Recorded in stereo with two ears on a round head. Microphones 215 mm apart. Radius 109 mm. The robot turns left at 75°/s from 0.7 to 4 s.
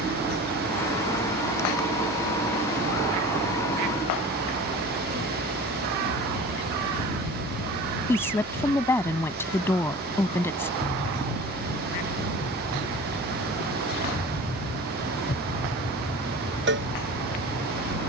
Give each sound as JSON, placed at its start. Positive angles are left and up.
{"t": 8.1, "sound": "a woman speaking", "side_deg": 10}
{"t": 10.8, "sound": "an explosion", "side_deg": 30}
{"t": 16.7, "sound": "a cowbell", "side_deg": -55}